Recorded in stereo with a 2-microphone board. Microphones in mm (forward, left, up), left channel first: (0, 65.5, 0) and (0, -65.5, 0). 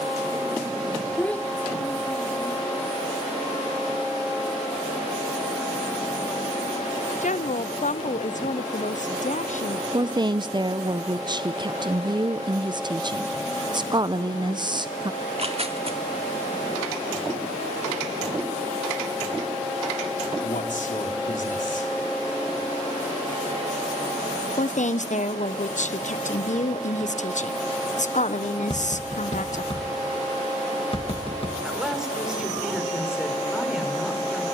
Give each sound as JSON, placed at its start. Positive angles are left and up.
{"t": 1.2, "sound": "a child speaking", "side_deg": 10, "distance_m": 0.7}
{"t": 7.2, "sound": "a woman speaking", "side_deg": 70, "distance_m": 0.6}
{"t": 9.9, "sound": "a woman speaking", "side_deg": -35, "distance_m": 0.6}
{"t": 15.2, "sound": "tearing paper", "side_deg": -50, "distance_m": 2.0}
{"t": 20.4, "sound": "a man speaking", "side_deg": 75, "distance_m": 4.5}
{"t": 24.6, "sound": "a woman speaking", "side_deg": 65, "distance_m": 1.0}
{"t": 28.7, "sound": "tapping", "side_deg": 45, "distance_m": 1.9}
{"t": 31.6, "sound": "a woman speaking", "side_deg": -5, "distance_m": 4.5}